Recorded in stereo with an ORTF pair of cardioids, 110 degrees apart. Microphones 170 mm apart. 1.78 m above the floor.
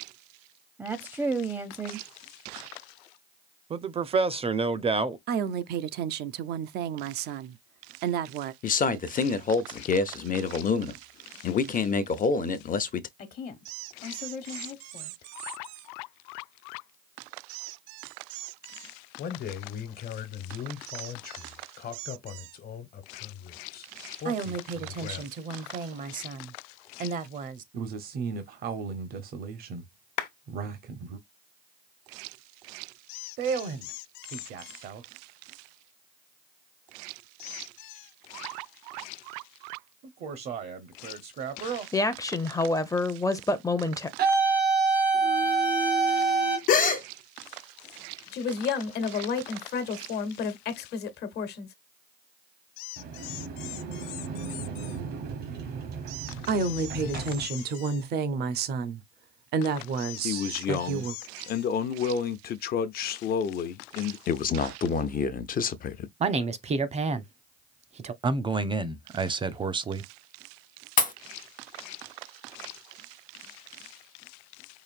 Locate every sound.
0.8 s a woman speaking: 15° right, 0.6 m
3.7 s a man speaking: 35° right, 0.6 m
5.3 s a woman speaking: 70° right, 0.5 m
8.6 s a man speaking: 50° left, 0.7 m
13.2 s a woman speaking: 60° left, 1.1 m
19.2 s a man speaking: 65° left, 1.2 m
24.2 s a woman speaking: 50° right, 0.8 m
27.7 s a man speaking: 60° right, 0.9 m
30.2 s a clap: 60° left, 1.0 m
33.4 s a man speaking: 65° right, 1.0 m
40.0 s a man speaking: 65° right, 0.9 m
41.9 s a woman speaking: 20° left, 0.6 m
44.2 s a scream: 70° right, 1.4 m
46.7 s a gasp: 55° left, 0.6 m
48.3 s a woman speaking: 70° left, 1.1 m
53.0 s a sliding door: 65° right, 1.1 m
56.5 s a woman speaking: 70° right, 0.8 m
60.2 s a man speaking: 60° left, 0.7 m
64.3 s a man speaking: 55° left, 0.6 m
66.2 s a man speaking: 40° right, 0.8 m
68.2 s a man speaking: 30° right, 0.6 m
71.0 s a pop: 50° left, 0.8 m